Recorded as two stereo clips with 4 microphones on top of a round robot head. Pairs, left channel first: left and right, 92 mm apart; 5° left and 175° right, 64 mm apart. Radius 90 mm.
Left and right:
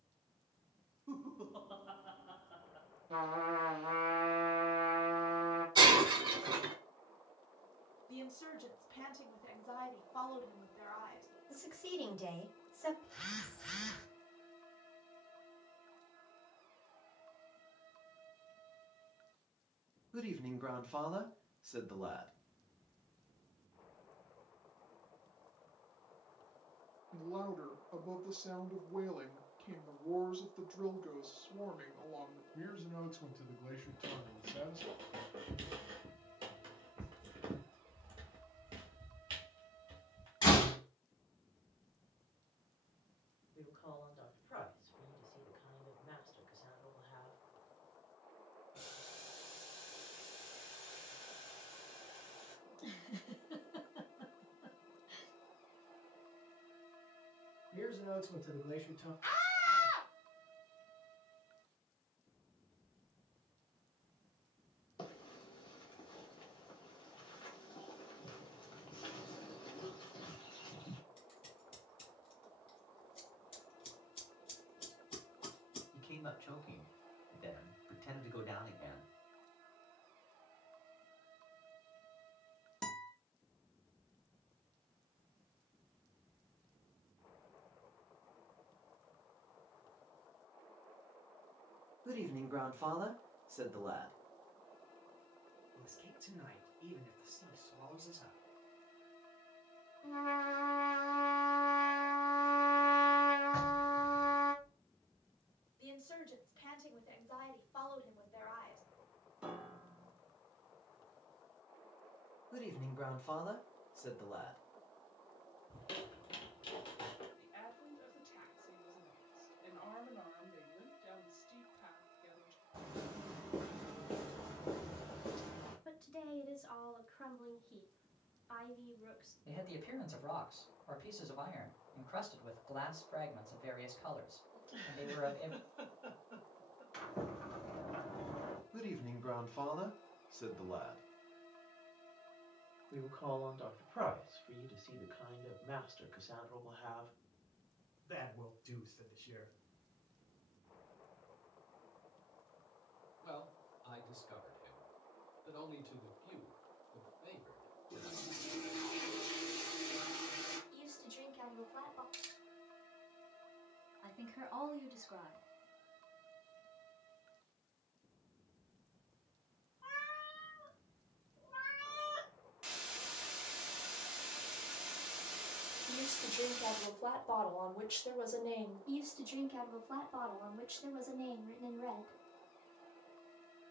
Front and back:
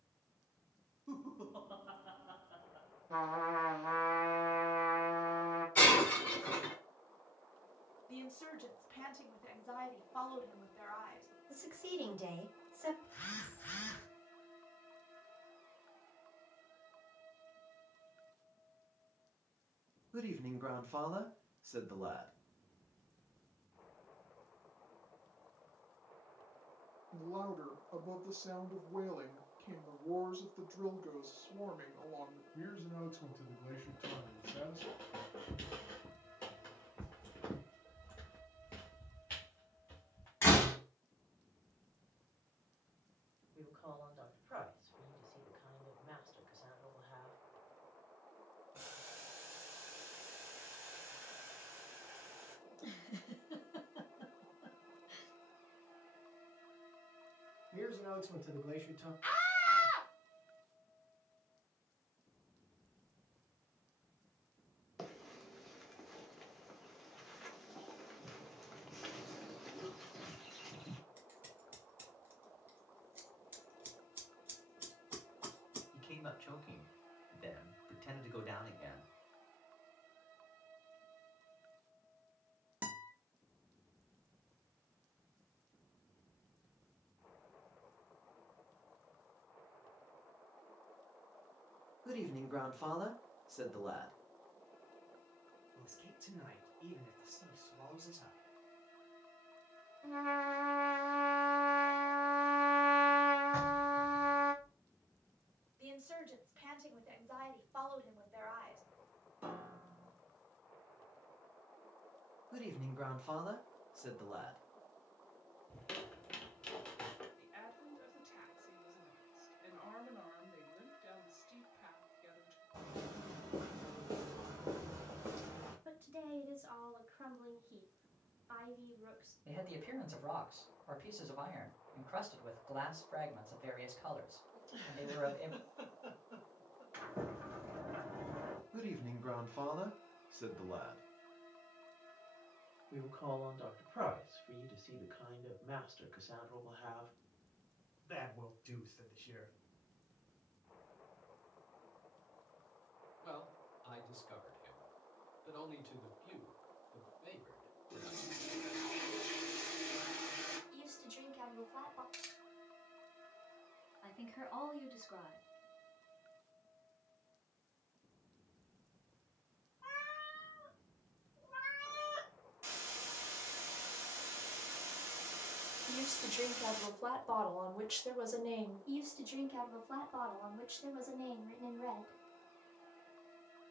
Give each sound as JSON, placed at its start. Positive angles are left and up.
{"t": 1.1, "sound": "laughter", "azimuth_deg": -115, "distance_m": 0.8}
{"t": 3.1, "sound": "a trumpet", "azimuth_deg": -125, "distance_m": 0.6}
{"t": 5.8, "sound": "breaking glass", "azimuth_deg": -60, "distance_m": 0.9}
{"t": 8.1, "sound": "a woman speaking", "azimuth_deg": 70, "distance_m": 1.8}
{"t": 11.5, "sound": "a woman speaking", "azimuth_deg": 140, "distance_m": 1.5}
{"t": 13.0, "sound": "a phone buzzing", "azimuth_deg": 15, "distance_m": 0.6}
{"t": 20.1, "sound": "a man speaking", "azimuth_deg": -165, "distance_m": 0.8}
{"t": 27.1, "sound": "a woman speaking", "azimuth_deg": -165, "distance_m": 0.9}
{"t": 32.5, "sound": "a man speaking", "azimuth_deg": 25, "distance_m": 0.9}
{"t": 33.8, "sound": "a squeak", "azimuth_deg": -75, "distance_m": 0.5}
{"t": 40.4, "sound": "a door slam", "azimuth_deg": 60, "distance_m": 1.1}
{"t": 43.5, "sound": "a woman speaking", "azimuth_deg": 115, "distance_m": 1.7}
{"t": 48.7, "sound": "boiling", "azimuth_deg": 130, "distance_m": 1.2}
{"t": 52.7, "sound": "a giggle", "azimuth_deg": 45, "distance_m": 0.8}
{"t": 57.7, "sound": "a man speaking", "azimuth_deg": 120, "distance_m": 2.0}
{"t": 59.2, "sound": "a scream", "azimuth_deg": 50, "distance_m": 1.0}
{"t": 65.0, "sound": "a bird", "azimuth_deg": 95, "distance_m": 0.8}
{"t": 71.2, "sound": "scissors", "azimuth_deg": 125, "distance_m": 0.7}
{"t": 75.9, "sound": "a man speaking", "azimuth_deg": 75, "distance_m": 1.6}
{"t": 82.8, "sound": "a guitar", "azimuth_deg": 160, "distance_m": 0.7}
{"t": 92.0, "sound": "a man speaking", "azimuth_deg": -90, "distance_m": 0.8}
{"t": 95.8, "sound": "a man speaking", "azimuth_deg": -140, "distance_m": 1.4}
{"t": 100.0, "sound": "a trumpet", "azimuth_deg": 110, "distance_m": 2.0}
{"t": 103.5, "sound": "knocking", "azimuth_deg": 140, "distance_m": 1.4}
{"t": 105.8, "sound": "a woman speaking", "azimuth_deg": 120, "distance_m": 1.7}
{"t": 109.4, "sound": "a piano", "azimuth_deg": -155, "distance_m": 0.9}
{"t": 112.5, "sound": "a man speaking", "azimuth_deg": 125, "distance_m": 1.1}
{"t": 115.7, "sound": "a squeak", "azimuth_deg": 75, "distance_m": 0.8}
{"t": 117.4, "sound": "a woman speaking", "azimuth_deg": 110, "distance_m": 1.8}
{"t": 122.7, "sound": "footsteps", "azimuth_deg": -145, "distance_m": 1.1}
{"t": 125.8, "sound": "a woman speaking", "azimuth_deg": 160, "distance_m": 1.2}
{"t": 129.4, "sound": "a man speaking", "azimuth_deg": 130, "distance_m": 1.6}
{"t": 134.5, "sound": "a giggle", "azimuth_deg": -155, "distance_m": 1.2}
{"t": 136.9, "sound": "a sliding door", "azimuth_deg": 165, "distance_m": 1.2}
{"t": 138.7, "sound": "a man speaking", "azimuth_deg": 150, "distance_m": 0.9}
{"t": 142.9, "sound": "a woman speaking", "azimuth_deg": -145, "distance_m": 1.2}
{"t": 148.0, "sound": "a man speaking", "azimuth_deg": 65, "distance_m": 1.8}
{"t": 153.2, "sound": "a man speaking", "azimuth_deg": 75, "distance_m": 1.7}
{"t": 157.9, "sound": "a toilet flushing", "azimuth_deg": 75, "distance_m": 1.6}
{"t": 160.7, "sound": "a woman speaking", "azimuth_deg": 110, "distance_m": 1.9}
{"t": 162.1, "sound": "a camera shutter", "azimuth_deg": -80, "distance_m": 0.6}
{"t": 164.0, "sound": "a woman speaking", "azimuth_deg": -50, "distance_m": 0.9}
{"t": 169.8, "sound": "a cat meowing", "azimuth_deg": 55, "distance_m": 1.0}
{"t": 172.6, "sound": "a hiss", "azimuth_deg": -165, "distance_m": 0.8}
{"t": 175.9, "sound": "a woman speaking", "azimuth_deg": 95, "distance_m": 1.5}
{"t": 178.9, "sound": "a woman speaking", "azimuth_deg": -140, "distance_m": 1.6}